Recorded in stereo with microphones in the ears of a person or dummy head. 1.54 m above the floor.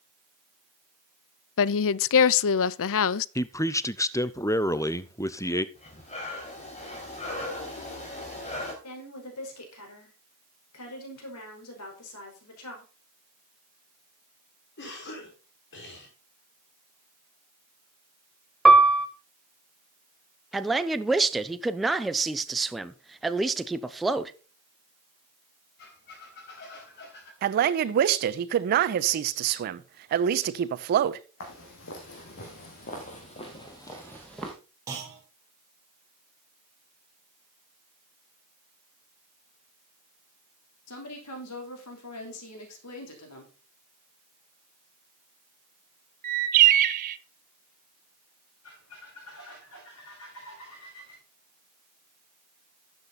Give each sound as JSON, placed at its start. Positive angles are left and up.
{"t": 1.6, "sound": "a woman speaking", "side_deg": 65, "distance_m": 0.5}
{"t": 3.4, "sound": "a man speaking", "side_deg": 15, "distance_m": 0.5}
{"t": 5.8, "sound": "breathing", "side_deg": 35, "distance_m": 4.0}
{"t": 8.8, "sound": "a woman speaking", "side_deg": 80, "distance_m": 5.0}
{"t": 14.8, "sound": "a cough", "side_deg": 55, "distance_m": 5.5}
{"t": 18.6, "sound": "a piano", "side_deg": 0, "distance_m": 1.6}
{"t": 20.5, "sound": "a woman speaking", "side_deg": -5, "distance_m": 0.7}
{"t": 25.8, "sound": "a squeak", "side_deg": 55, "distance_m": 4.5}
{"t": 27.4, "sound": "a woman speaking", "side_deg": -50, "distance_m": 0.8}
{"t": 31.4, "sound": "footsteps", "side_deg": 65, "distance_m": 3.5}
{"t": 34.9, "sound": "a clunk", "side_deg": -20, "distance_m": 4.0}
{"t": 40.9, "sound": "a woman speaking", "side_deg": 85, "distance_m": 3.5}
{"t": 46.2, "sound": "a bird", "side_deg": -50, "distance_m": 0.7}
{"t": 48.6, "sound": "a squeak", "side_deg": 70, "distance_m": 7.5}